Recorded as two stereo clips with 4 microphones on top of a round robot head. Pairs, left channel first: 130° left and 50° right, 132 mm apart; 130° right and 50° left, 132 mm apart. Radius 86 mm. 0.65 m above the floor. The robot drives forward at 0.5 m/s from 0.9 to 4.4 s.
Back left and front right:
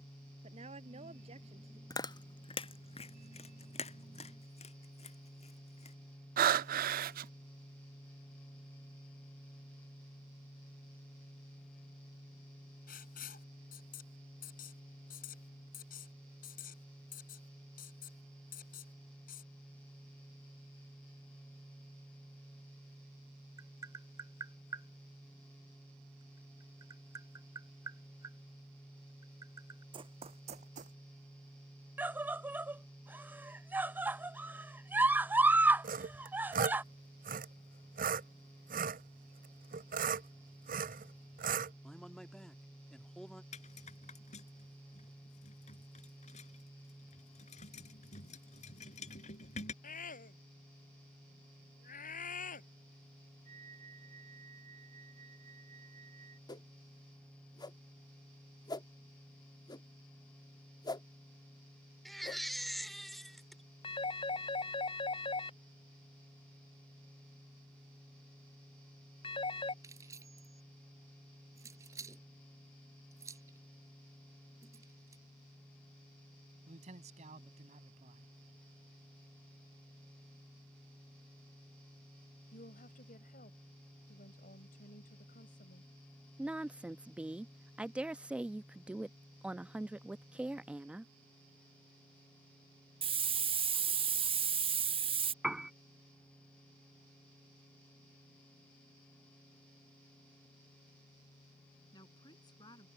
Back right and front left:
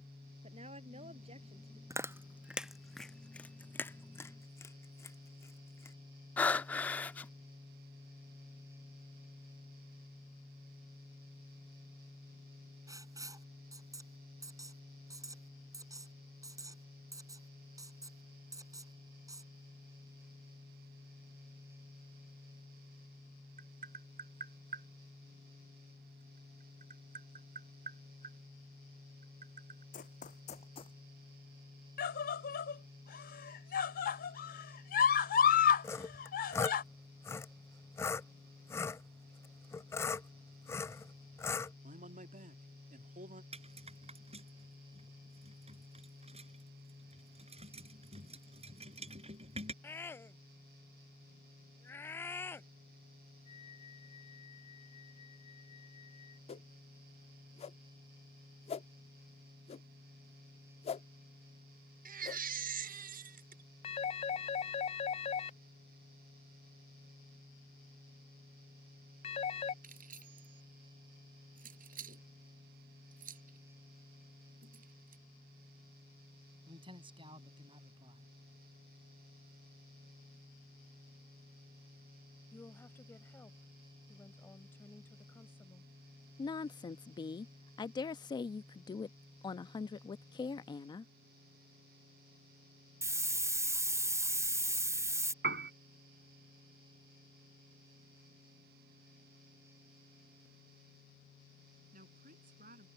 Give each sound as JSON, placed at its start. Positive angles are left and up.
{"t": 0.4, "sound": "a woman speaking", "azimuth_deg": 0}
{"t": 1.9, "sound": "chewing", "azimuth_deg": 95}
{"t": 6.4, "sound": "breathing", "azimuth_deg": -55}
{"t": 12.9, "sound": "writing", "azimuth_deg": 115}
{"t": 23.6, "sound": "tapping", "azimuth_deg": 20}
{"t": 29.9, "sound": "running footsteps", "azimuth_deg": -100}
{"t": 32.0, "sound": "a scream", "azimuth_deg": -125}
{"t": 35.8, "sound": "sawing", "azimuth_deg": -60}
{"t": 41.8, "sound": "a man speaking", "azimuth_deg": 45}
{"t": 43.5, "sound": "a rattle", "azimuth_deg": 90}
{"t": 49.8, "sound": "a scream", "azimuth_deg": 155}
{"t": 53.5, "sound": "a flute", "azimuth_deg": -80}
{"t": 56.5, "sound": "a whoosh", "azimuth_deg": -170}
{"t": 62.0, "sound": "a baby crying", "azimuth_deg": 45}
{"t": 63.8, "sound": "a phone ringing", "azimuth_deg": -175}
{"t": 69.8, "sound": "keys jangling", "azimuth_deg": 20}
{"t": 76.7, "sound": "a man speaking", "azimuth_deg": -10}
{"t": 82.5, "sound": "a woman speaking", "azimuth_deg": 155}
{"t": 86.4, "sound": "a woman speaking", "azimuth_deg": -120}
{"t": 93.0, "sound": "a hiss", "azimuth_deg": -15}
{"t": 95.4, "sound": "a piano", "azimuth_deg": 40}
{"t": 101.9, "sound": "a woman speaking", "azimuth_deg": 70}